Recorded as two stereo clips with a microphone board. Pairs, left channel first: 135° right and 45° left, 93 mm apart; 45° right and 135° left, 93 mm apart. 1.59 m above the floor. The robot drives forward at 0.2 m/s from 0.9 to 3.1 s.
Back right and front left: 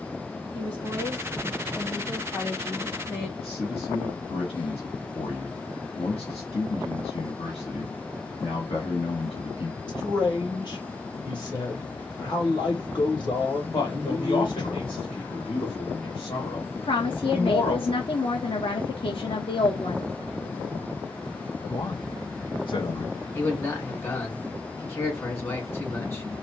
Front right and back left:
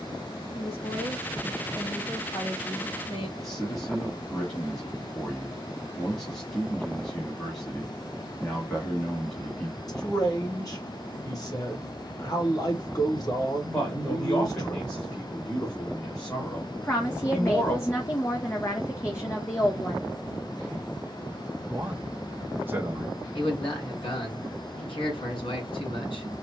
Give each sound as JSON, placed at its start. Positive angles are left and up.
{"t": 0.5, "sound": "a woman speaking", "azimuth_deg": -60, "distance_m": 2.5}
{"t": 3.4, "sound": "a man speaking", "azimuth_deg": -125, "distance_m": 1.5}
{"t": 9.9, "sound": "a man speaking", "azimuth_deg": -95, "distance_m": 1.8}
{"t": 13.7, "sound": "a man speaking", "azimuth_deg": -110, "distance_m": 1.7}
{"t": 16.8, "sound": "a woman speaking", "azimuth_deg": -110, "distance_m": 0.8}
{"t": 21.7, "sound": "a man speaking", "azimuth_deg": -155, "distance_m": 0.6}
{"t": 23.3, "sound": "a man speaking", "azimuth_deg": -70, "distance_m": 2.5}